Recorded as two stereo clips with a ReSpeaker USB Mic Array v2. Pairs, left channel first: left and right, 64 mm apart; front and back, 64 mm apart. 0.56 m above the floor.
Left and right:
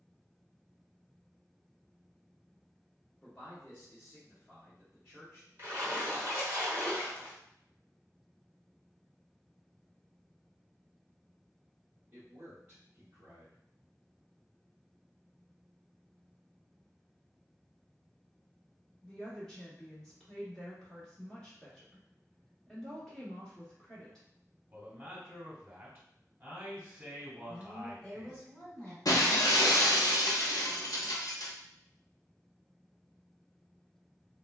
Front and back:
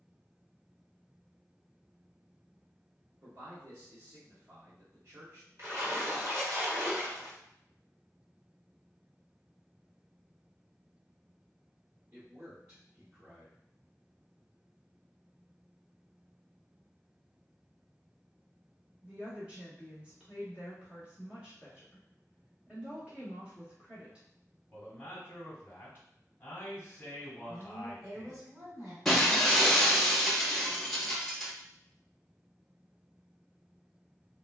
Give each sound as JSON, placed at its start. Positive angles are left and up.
{"t": 3.2, "sound": "a man speaking", "azimuth_deg": 155, "distance_m": 0.9}
{"t": 5.6, "sound": "a splash", "azimuth_deg": -140, "distance_m": 1.1}
{"t": 12.1, "sound": "a man speaking", "azimuth_deg": -145, "distance_m": 1.0}
{"t": 19.0, "sound": "a woman speaking", "azimuth_deg": 155, "distance_m": 1.1}
{"t": 24.7, "sound": "a man speaking", "azimuth_deg": -45, "distance_m": 1.0}
{"t": 27.5, "sound": "a woman speaking", "azimuth_deg": 160, "distance_m": 1.7}
{"t": 29.1, "sound": "breaking glass", "azimuth_deg": 85, "distance_m": 0.6}